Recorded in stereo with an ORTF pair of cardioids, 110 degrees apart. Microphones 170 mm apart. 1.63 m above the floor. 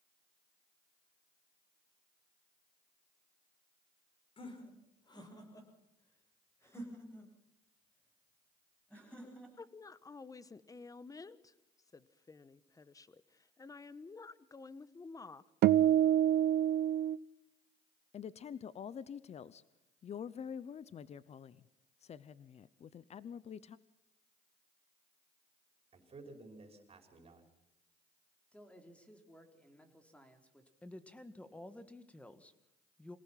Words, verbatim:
"That's not always an ailment," said Fanny pettishly, "and I am not going with Mamma." "And attend to all the details. Your very words, my dear Polly," said Henriette, with an admirably t- "And further than this, ask me not." "Still it is his work in mental science which—" "And attend to all the details. Your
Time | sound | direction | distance
4.4 | laughter | 30° left | 6 m
9.6 | a woman speaking | 20° left | 1.1 m
15.6 | a guitar | 65° right | 0.7 m
18.1 | a woman speaking | 40° left | 0.8 m
25.9 | a man speaking | 35° right | 5.5 m
28.5 | a man speaking | 5° left | 3.5 m
30.8 | a woman speaking | 5° left | 1.7 m